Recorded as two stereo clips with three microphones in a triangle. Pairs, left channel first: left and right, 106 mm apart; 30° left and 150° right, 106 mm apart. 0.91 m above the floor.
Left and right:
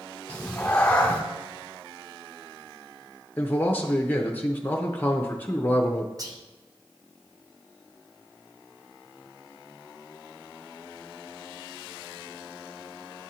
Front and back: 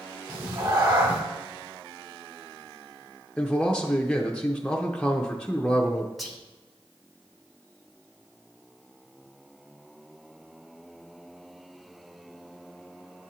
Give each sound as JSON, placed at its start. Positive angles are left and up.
{"t": 0.3, "sound": "a cat meowing", "azimuth_deg": 165, "distance_m": 1.1}
{"t": 3.4, "sound": "a man speaking", "azimuth_deg": 95, "distance_m": 0.5}
{"t": 6.2, "sound": "whispering", "azimuth_deg": -60, "distance_m": 1.0}